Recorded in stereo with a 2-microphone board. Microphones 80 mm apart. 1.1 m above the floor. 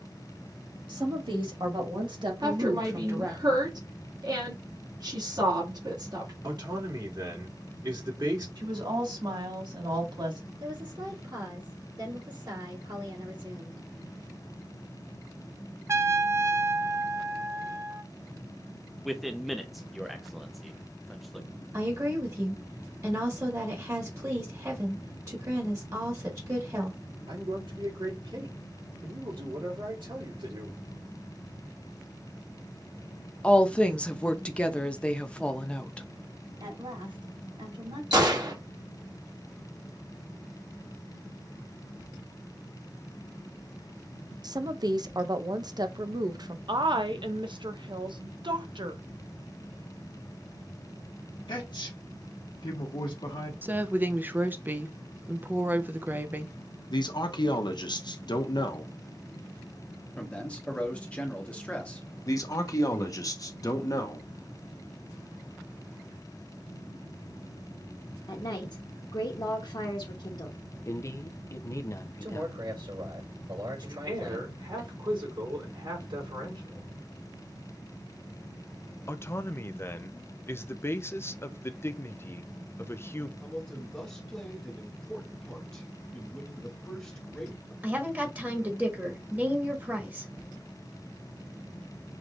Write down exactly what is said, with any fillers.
Some of these are but one step after my being hurt, and she sobbed but stopped. Autonomy, then, is the base. She was all smiles and all pleasant. There was a slight pause. Then, with a sigh, Pollyanna resumed. Within minutes, Your Excellency. French. I agree with you, and also that it has pleased Heaven to grant us all such good health. I'm going to be a great king, and you will do whatever I tell you to do. All things have worked together as they have fallen out. At last, after much... Some of these are but one step removed from... I am Mister Hill's doctor. Etch. Give a voice behind. Serve with English roast beef and pour over the gravy. These archaeologists don't know. From thence arose general distress. These archaeologists don't know. At night, great log fires were kindled. Indeed, it need not be. Two more crafts arrived. A large triangle, half quizzical and half deferential. Autonomy, then, is the basis of the dignity of a human. Hamilton thus played an important part in winning the first great... I haven't got time to dicker. Name your price.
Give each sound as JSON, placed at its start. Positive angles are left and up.
{"t": 0.9, "sound": "a woman speaking", "side_deg": -80, "distance_m": 2.5}
{"t": 2.4, "sound": "a woman speaking", "side_deg": -55, "distance_m": 2.5}
{"t": 6.4, "sound": "a man speaking", "side_deg": -60, "distance_m": 3.0}
{"t": 8.6, "sound": "a woman speaking", "side_deg": -60, "distance_m": 2.0}
{"t": 10.6, "sound": "a woman speaking", "side_deg": -65, "distance_m": 3.5}
{"t": 15.9, "sound": "a trumpet", "side_deg": -35, "distance_m": 0.5}
{"t": 19.1, "sound": "a man speaking", "side_deg": -5, "distance_m": 0.6}
{"t": 21.7, "sound": "a woman speaking", "side_deg": -40, "distance_m": 1.9}
{"t": 27.3, "sound": "a man speaking", "side_deg": -80, "distance_m": 2.5}
{"t": 33.4, "sound": "a woman speaking", "side_deg": 15, "distance_m": 0.7}
{"t": 36.6, "sound": "a woman speaking", "side_deg": -75, "distance_m": 4.5}
{"t": 38.1, "sound": "a gunshot", "side_deg": -60, "distance_m": 2.0}
{"t": 44.4, "sound": "a woman speaking", "side_deg": -55, "distance_m": 0.6}
{"t": 46.7, "sound": "a woman speaking", "side_deg": -70, "distance_m": 0.9}
{"t": 51.5, "sound": "a man speaking", "side_deg": 60, "distance_m": 1.2}
{"t": 53.6, "sound": "a woman speaking", "side_deg": -25, "distance_m": 0.6}
{"t": 56.9, "sound": "a man speaking", "side_deg": 60, "distance_m": 1.0}
{"t": 60.2, "sound": "a man speaking", "side_deg": 15, "distance_m": 1.3}
{"t": 62.2, "sound": "a man speaking", "side_deg": 45, "distance_m": 1.1}
{"t": 68.3, "sound": "a woman speaking", "side_deg": 55, "distance_m": 1.1}
{"t": 70.8, "sound": "a man speaking", "side_deg": 35, "distance_m": 0.5}
{"t": 72.2, "sound": "a man speaking", "side_deg": -65, "distance_m": 4.0}
{"t": 73.8, "sound": "a man speaking", "side_deg": -70, "distance_m": 3.5}
{"t": 79.1, "sound": "a man speaking", "side_deg": 30, "distance_m": 0.5}
{"t": 83.4, "sound": "a man speaking", "side_deg": 15, "distance_m": 2.0}
{"t": 87.8, "sound": "a woman speaking", "side_deg": -25, "distance_m": 1.5}